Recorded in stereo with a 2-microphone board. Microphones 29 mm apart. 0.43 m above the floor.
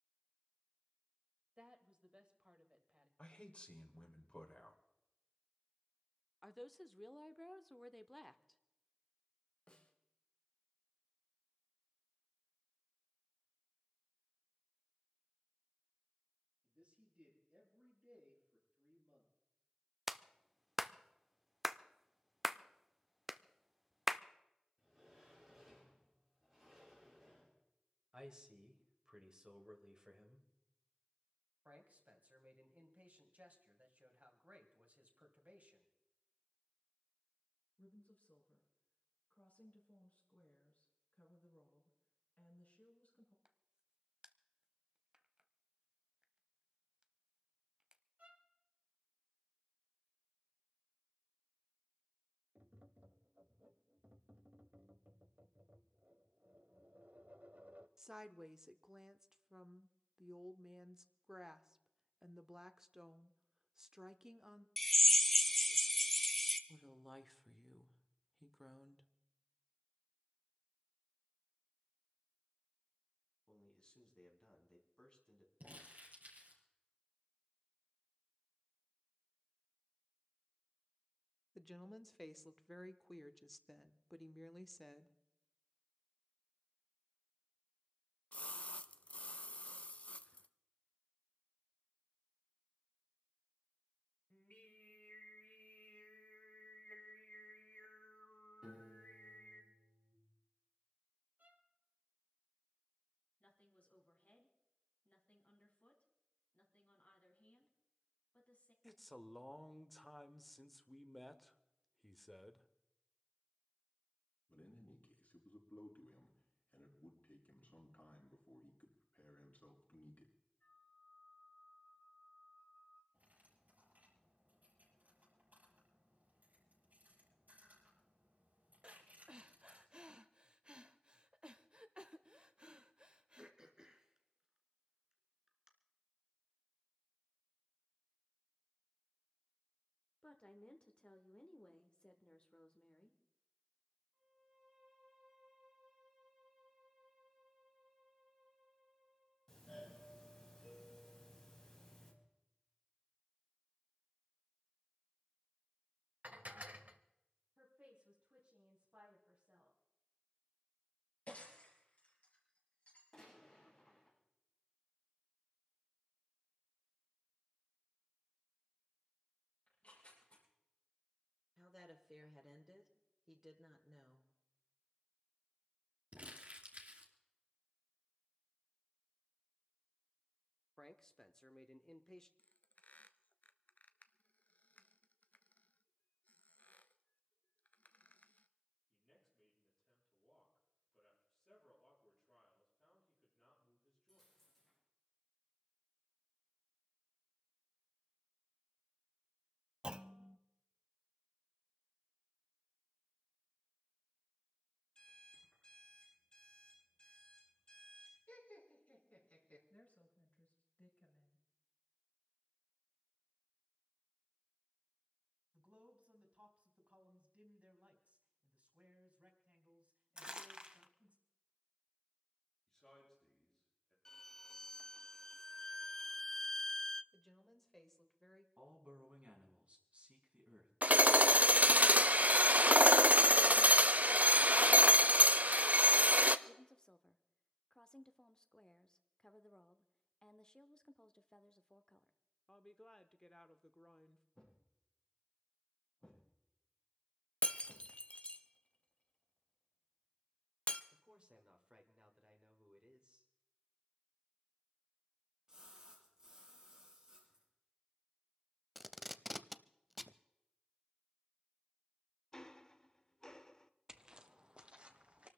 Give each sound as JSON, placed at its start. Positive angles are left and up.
{"t": 1.6, "sound": "a woman speaking", "side_deg": -35, "distance_m": 2.0}
{"t": 3.2, "sound": "a man speaking", "side_deg": 50, "distance_m": 2.0}
{"t": 6.4, "sound": "a woman speaking", "side_deg": 0, "distance_m": 0.7}
{"t": 9.7, "sound": "a snare drum", "side_deg": 40, "distance_m": 1.7}
{"t": 16.6, "sound": "a man speaking", "side_deg": -45, "distance_m": 8.0}
{"t": 20.1, "sound": "a clap", "side_deg": -5, "distance_m": 0.5}
{"t": 24.8, "sound": "a sliding door", "side_deg": -10, "distance_m": 9.5}
{"t": 28.1, "sound": "a man speaking", "side_deg": -30, "distance_m": 2.5}
{"t": 31.6, "sound": "a man speaking", "side_deg": -65, "distance_m": 2.5}
{"t": 37.8, "sound": "a woman speaking", "side_deg": 70, "distance_m": 5.0}
{"t": 43.5, "sound": "a crack", "side_deg": -35, "distance_m": 0.9}
{"t": 48.2, "sound": "a violin", "side_deg": -60, "distance_m": 1.8}
{"t": 52.5, "sound": "tapping", "side_deg": -70, "distance_m": 0.7}
{"t": 58.0, "sound": "a woman speaking", "side_deg": -20, "distance_m": 0.8}
{"t": 64.8, "sound": "a drill", "side_deg": 10, "distance_m": 0.9}
{"t": 66.7, "sound": "a woman speaking", "side_deg": 0, "distance_m": 1.0}
{"t": 73.5, "sound": "a man speaking", "side_deg": 35, "distance_m": 3.5}
{"t": 75.6, "sound": "crumpling", "side_deg": -70, "distance_m": 6.0}
{"t": 81.5, "sound": "a woman speaking", "side_deg": 5, "distance_m": 0.7}
{"t": 88.3, "sound": "a splash", "side_deg": 55, "distance_m": 0.6}
{"t": 94.3, "sound": "singing", "side_deg": 60, "distance_m": 2.5}
{"t": 98.6, "sound": "a piano", "side_deg": -30, "distance_m": 7.0}
{"t": 101.4, "sound": "a violin", "side_deg": -80, "distance_m": 2.0}
{"t": 103.4, "sound": "a woman speaking", "side_deg": 65, "distance_m": 3.5}
{"t": 108.8, "sound": "a man speaking", "side_deg": 5, "distance_m": 1.1}
{"t": 114.5, "sound": "a man speaking", "side_deg": 80, "distance_m": 5.0}
{"t": 120.6, "sound": "a flute", "side_deg": 80, "distance_m": 5.0}
{"t": 123.1, "sound": "cutlery clinking", "side_deg": -75, "distance_m": 6.5}
{"t": 128.8, "sound": "breathing", "side_deg": -35, "distance_m": 0.8}
{"t": 133.4, "sound": "throat clearing", "side_deg": -25, "distance_m": 1.5}
{"t": 140.2, "sound": "a woman speaking", "side_deg": 40, "distance_m": 1.3}
{"t": 144.1, "sound": "a violin", "side_deg": -15, "distance_m": 7.5}
{"t": 149.5, "sound": "a doorbell", "side_deg": 15, "distance_m": 3.5}
{"t": 156.2, "sound": "dishes clattering", "side_deg": -60, "distance_m": 1.2}
{"t": 157.6, "sound": "a woman speaking", "side_deg": -70, "distance_m": 3.5}
{"t": 161.3, "sound": "breaking glass", "side_deg": 50, "distance_m": 6.0}
{"t": 163.1, "sound": "a gunshot", "side_deg": 20, "distance_m": 8.5}
{"t": 169.7, "sound": "tearing paper", "side_deg": 50, "distance_m": 6.5}
{"t": 171.6, "sound": "a woman speaking", "side_deg": -15, "distance_m": 1.4}
{"t": 176.1, "sound": "crumpling", "side_deg": -55, "distance_m": 2.5}
{"t": 180.8, "sound": "a man speaking", "side_deg": 25, "distance_m": 0.7}
{"t": 182.4, "sound": "a squeak", "side_deg": 65, "distance_m": 0.7}
{"t": 188.9, "sound": "a man speaking", "side_deg": 5, "distance_m": 8.5}
{"t": 194.1, "sound": "a dropped coin", "side_deg": 5, "distance_m": 8.5}
{"t": 199.8, "sound": "a clunk", "side_deg": -35, "distance_m": 0.6}
{"t": 204.9, "sound": "an alarm clock", "side_deg": 30, "distance_m": 10.0}
{"t": 208.3, "sound": "laughter", "side_deg": 70, "distance_m": 4.5}
{"t": 209.7, "sound": "a woman speaking", "side_deg": 75, "distance_m": 6.0}
{"t": 215.5, "sound": "a man speaking", "side_deg": -55, "distance_m": 4.0}
{"t": 220.2, "sound": "crumpling", "side_deg": -35, "distance_m": 1.4}
{"t": 222.7, "sound": "a man speaking", "side_deg": 15, "distance_m": 7.0}
{"t": 224.1, "sound": "a violin", "side_deg": 15, "distance_m": 0.6}
{"t": 227.1, "sound": "a woman speaking", "side_deg": 10, "distance_m": 2.0}
{"t": 228.6, "sound": "a man speaking", "side_deg": -50, "distance_m": 4.0}
{"t": 230.8, "sound": "hammering", "side_deg": -65, "distance_m": 0.6}
{"t": 236.5, "sound": "a woman speaking", "side_deg": 30, "distance_m": 0.8}
{"t": 242.5, "sound": "a woman speaking", "side_deg": 25, "distance_m": 0.8}
{"t": 244.3, "sound": "a thud", "side_deg": 30, "distance_m": 8.0}
{"t": 247.4, "sound": "breaking glass", "side_deg": 45, "distance_m": 0.8}
{"t": 250.9, "sound": "a man speaking", "side_deg": -40, "distance_m": 1.7}
{"t": 255.5, "sound": "a splash", "side_deg": -25, "distance_m": 5.0}
{"t": 258.8, "sound": "tape being pulled", "side_deg": 0, "distance_m": 0.5}
{"t": 262.3, "sound": "ticking", "side_deg": 20, "distance_m": 0.8}
{"t": 263.9, "sound": "footsteps", "side_deg": -20, "distance_m": 0.8}